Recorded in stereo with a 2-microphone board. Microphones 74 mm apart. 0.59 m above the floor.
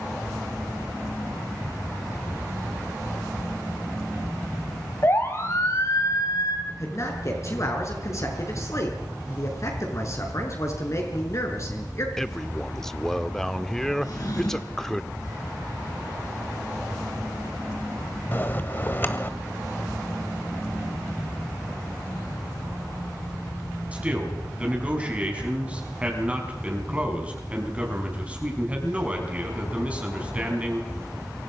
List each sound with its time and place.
5.0 s a siren: 35° left (ahead or behind), 4 m; by 6.6 s 60° left (ahead or behind), 4 m
6.7 s a man speaking: 45° left (ahead or behind), 6.5 m
12.2 s a man speaking: 5° left (ahead or behind), 1.2 m
14.0 s a drawer: 55° left (ahead or behind), 5.5 m
18.3 s a bell: 30° left (ahead or behind), 1.7 m
23.9 s a man speaking: 20° right (ahead or behind), 6 m